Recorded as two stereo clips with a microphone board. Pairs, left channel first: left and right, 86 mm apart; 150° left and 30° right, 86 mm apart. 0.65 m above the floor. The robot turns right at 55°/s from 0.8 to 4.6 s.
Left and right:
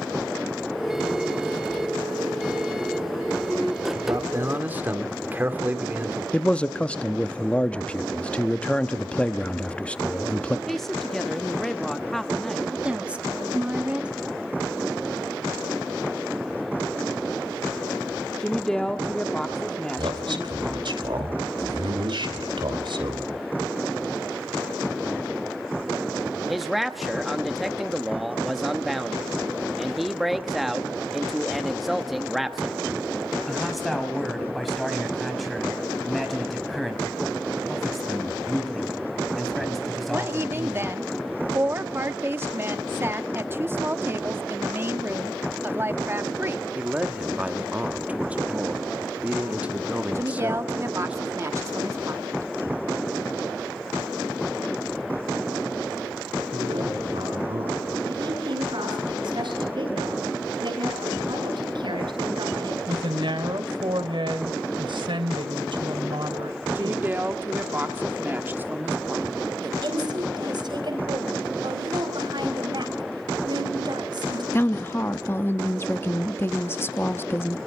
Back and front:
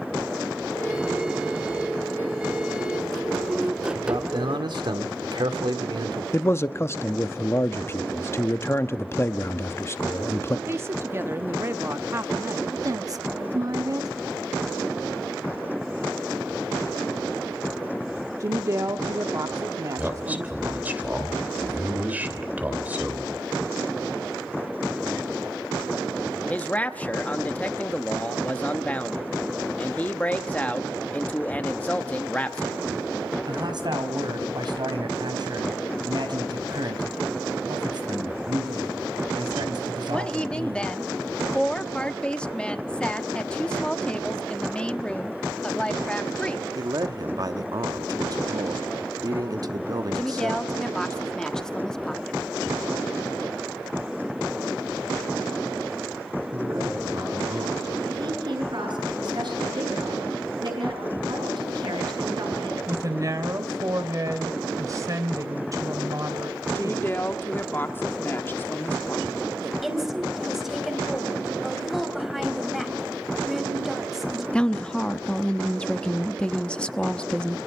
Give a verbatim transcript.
Drop down on his stomach, carefully begin to... It was a custom with the larger pupils to return to the playground after school and play. They sit together in the gray block half the night. That's Margaret. Jimmy Dale to their box of matches. English concept. His rapture on detecting the law was unbounded, and he breaks out into an exulting rhapsody. A hostile word by starting a contrary, imaginative current, One evening then, four hard-faced men sat at two small tables in the main room of Lifecraft three. He led him by the arm towards the door, leading into the building. Jimmy Dale took a box of matches from his pocket. With a narrow forehead descending to a moderate. Jimmy Dale took a box of matches from his pocket. Found it hard while Indians raking digging the squaw's business.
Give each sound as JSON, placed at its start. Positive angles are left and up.
{"t": 4.0, "sound": "a man speaking", "azimuth_deg": -60, "distance_m": 1.9}
{"t": 6.3, "sound": "a man speaking", "azimuth_deg": 150, "distance_m": 0.7}
{"t": 10.7, "sound": "a woman speaking", "azimuth_deg": 5, "distance_m": 0.7}
{"t": 12.8, "sound": "a woman speaking", "azimuth_deg": -20, "distance_m": 0.8}
{"t": 18.4, "sound": "a woman speaking", "azimuth_deg": 10, "distance_m": 1.0}
{"t": 20.0, "sound": "a man speaking", "azimuth_deg": -100, "distance_m": 3.0}
{"t": 26.5, "sound": "a man speaking", "azimuth_deg": -175, "distance_m": 0.9}
{"t": 33.5, "sound": "a man speaking", "azimuth_deg": 0, "distance_m": 4.5}
{"t": 40.1, "sound": "a woman speaking", "azimuth_deg": -140, "distance_m": 1.2}
{"t": 46.8, "sound": "a man speaking", "azimuth_deg": -20, "distance_m": 0.9}
{"t": 50.1, "sound": "a woman speaking", "azimuth_deg": -130, "distance_m": 1.4}
{"t": 56.5, "sound": "a man speaking", "azimuth_deg": -75, "distance_m": 7.5}
{"t": 58.1, "sound": "a woman speaking", "azimuth_deg": -60, "distance_m": 9.5}
{"t": 62.9, "sound": "a woman speaking", "azimuth_deg": -80, "distance_m": 3.0}
{"t": 66.8, "sound": "a woman speaking", "azimuth_deg": -150, "distance_m": 1.4}
{"t": 69.6, "sound": "a woman speaking", "azimuth_deg": -115, "distance_m": 4.5}
{"t": 74.5, "sound": "a woman speaking", "azimuth_deg": 85, "distance_m": 0.9}